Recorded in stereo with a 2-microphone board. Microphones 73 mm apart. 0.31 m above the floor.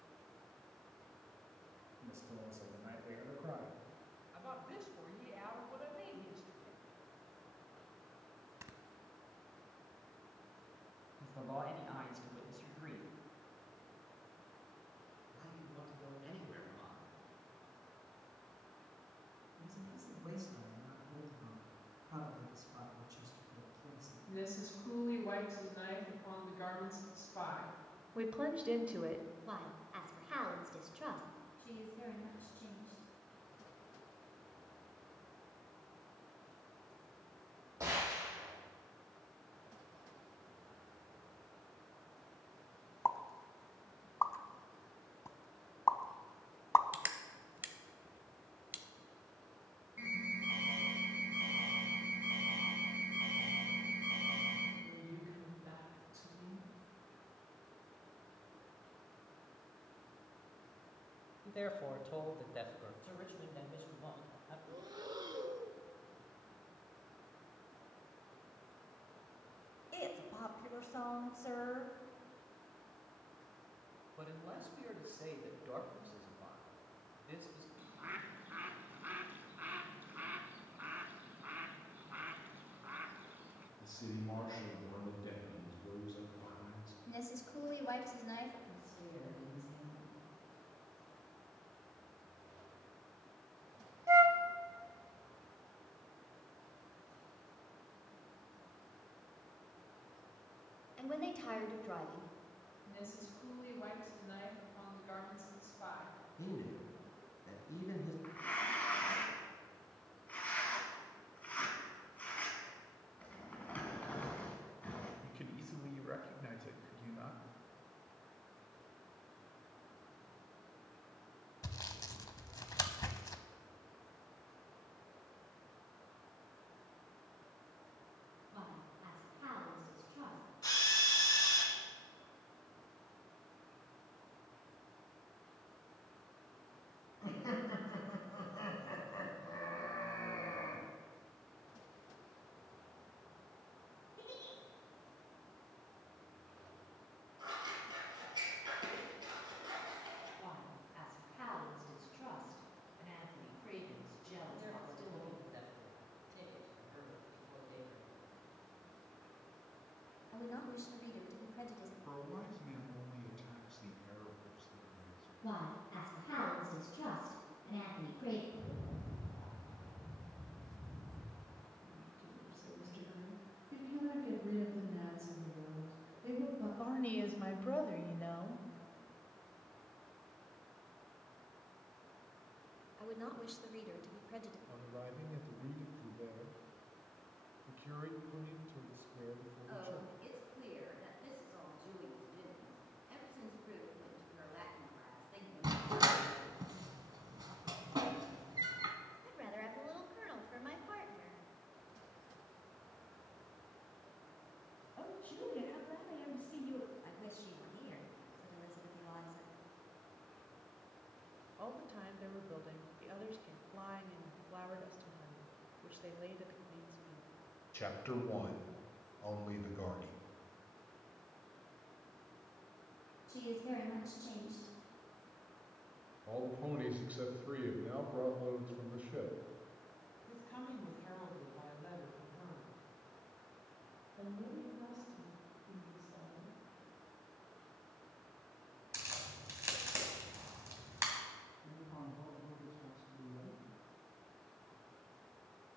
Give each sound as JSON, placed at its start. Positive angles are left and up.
{"t": 2.0, "sound": "a man speaking", "side_deg": -40, "distance_m": 1.4}
{"t": 4.3, "sound": "a woman speaking", "side_deg": -10, "distance_m": 1.3}
{"t": 8.6, "sound": "snoring", "side_deg": -45, "distance_m": 0.6}
{"t": 11.2, "sound": "a man speaking", "side_deg": 0, "distance_m": 1.6}
{"t": 15.3, "sound": "a man speaking", "side_deg": 0, "distance_m": 3.5}
{"t": 19.6, "sound": "a man speaking", "side_deg": -60, "distance_m": 2.5}
{"t": 24.3, "sound": "a woman speaking", "side_deg": 45, "distance_m": 2.0}
{"t": 28.1, "sound": "a woman speaking", "side_deg": -20, "distance_m": 0.9}
{"t": 29.5, "sound": "a woman speaking", "side_deg": -10, "distance_m": 0.9}
{"t": 31.6, "sound": "a woman speaking", "side_deg": 25, "distance_m": 1.4}
{"t": 37.8, "sound": "a gunshot", "side_deg": -45, "distance_m": 4.0}
{"t": 43.0, "sound": "a pop", "side_deg": 45, "distance_m": 0.5}
{"t": 46.9, "sound": "crushing", "side_deg": -25, "distance_m": 0.7}
{"t": 50.0, "sound": "an alarm", "side_deg": -30, "distance_m": 3.0}
{"t": 54.8, "sound": "a woman speaking", "side_deg": -45, "distance_m": 3.5}
{"t": 61.5, "sound": "a man speaking", "side_deg": 20, "distance_m": 1.0}
{"t": 63.0, "sound": "a man speaking", "side_deg": 20, "distance_m": 1.6}
{"t": 64.7, "sound": "breathing", "side_deg": -75, "distance_m": 0.7}
{"t": 69.9, "sound": "a woman speaking", "side_deg": 40, "distance_m": 1.2}
{"t": 74.2, "sound": "a man speaking", "side_deg": -25, "distance_m": 1.5}
{"t": 77.8, "sound": "a bird", "side_deg": -30, "distance_m": 0.9}
{"t": 83.8, "sound": "a man speaking", "side_deg": 75, "distance_m": 4.5}
{"t": 87.1, "sound": "a woman speaking", "side_deg": 45, "distance_m": 1.4}
{"t": 88.7, "sound": "a woman speaking", "side_deg": 65, "distance_m": 2.5}
{"t": 94.1, "sound": "a flute", "side_deg": -50, "distance_m": 0.9}
{"t": 101.0, "sound": "a woman speaking", "side_deg": 15, "distance_m": 1.3}
{"t": 102.9, "sound": "a woman speaking", "side_deg": 35, "distance_m": 2.0}
{"t": 106.4, "sound": "a man speaking", "side_deg": 45, "distance_m": 2.0}
{"t": 108.2, "sound": "tearing paper", "side_deg": 20, "distance_m": 1.9}
{"t": 115.2, "sound": "a man speaking", "side_deg": 10, "distance_m": 0.9}
{"t": 121.6, "sound": "sawing", "side_deg": 55, "distance_m": 0.7}
{"t": 128.5, "sound": "a woman speaking", "side_deg": -70, "distance_m": 4.0}
{"t": 130.6, "sound": "a drill", "side_deg": 60, "distance_m": 3.5}
{"t": 137.2, "sound": "laughter", "side_deg": 55, "distance_m": 2.5}
{"t": 144.2, "sound": "a giggle", "side_deg": 35, "distance_m": 4.0}
{"t": 147.4, "sound": "scissors", "side_deg": -85, "distance_m": 2.5}
{"t": 150.4, "sound": "a woman speaking", "side_deg": 5, "distance_m": 5.5}
{"t": 154.5, "sound": "a man speaking", "side_deg": -55, "distance_m": 2.5}
{"t": 160.3, "sound": "a woman speaking", "side_deg": 45, "distance_m": 1.8}
{"t": 162.1, "sound": "a man speaking", "side_deg": 5, "distance_m": 2.5}
{"t": 165.4, "sound": "a woman speaking", "side_deg": 70, "distance_m": 5.5}
{"t": 168.5, "sound": "a rattle", "side_deg": 60, "distance_m": 4.0}
{"t": 171.8, "sound": "a woman speaking", "side_deg": -45, "distance_m": 5.5}
{"t": 176.8, "sound": "a woman speaking", "side_deg": 20, "distance_m": 1.0}
{"t": 183.0, "sound": "a woman speaking", "side_deg": 0, "distance_m": 0.9}
{"t": 184.7, "sound": "a man speaking", "side_deg": -30, "distance_m": 0.9}
{"t": 189.7, "sound": "a woman speaking", "side_deg": -20, "distance_m": 3.0}
{"t": 195.6, "sound": "a dog barking", "side_deg": -70, "distance_m": 1.0}
{"t": 199.2, "sound": "a woman speaking", "side_deg": -15, "distance_m": 1.1}
{"t": 205.0, "sound": "a woman speaking", "side_deg": 25, "distance_m": 2.5}
{"t": 207.0, "sound": "a woman speaking", "side_deg": 35, "distance_m": 2.0}
{"t": 211.6, "sound": "a woman speaking", "side_deg": -20, "distance_m": 0.9}
{"t": 217.7, "sound": "a man speaking", "side_deg": 35, "distance_m": 1.3}
{"t": 223.3, "sound": "a woman speaking", "side_deg": 55, "distance_m": 1.7}
{"t": 226.3, "sound": "a man speaking", "side_deg": -20, "distance_m": 1.5}
{"t": 230.3, "sound": "a woman speaking", "side_deg": 25, "distance_m": 2.0}
{"t": 234.2, "sound": "a woman speaking", "side_deg": -60, "distance_m": 5.0}
{"t": 238.9, "sound": "a crack", "side_deg": -40, "distance_m": 2.0}
{"t": 241.6, "sound": "a man speaking", "side_deg": 55, "distance_m": 2.5}